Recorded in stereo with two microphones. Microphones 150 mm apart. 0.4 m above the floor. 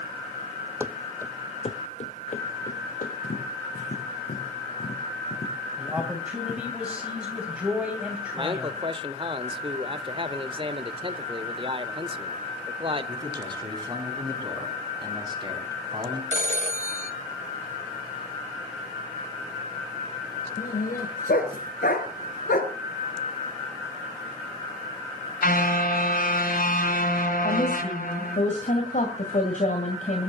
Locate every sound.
0.8 s running footsteps: 15° right (ahead or behind), 0.8 m; by 3.1 s 65° left (ahead or behind), 3 m
3.2 s tapping: 80° left, 6.5 m
5.8 s a man speaking: 10° right (ahead or behind), 3 m
8.3 s a man speaking: 35° right (ahead or behind), 1.0 m
13.1 s a man speaking: 30° right (ahead or behind), 4.5 m
16.3 s a phone ringing: 50° right (ahead or behind), 1.5 m
20.6 s a dog barking: 80° left, 2 m
25.4 s a car horn: 75° left (ahead or behind), 2.5 m
27.4 s a woman speaking: 55° left (ahead or behind), 2.5 m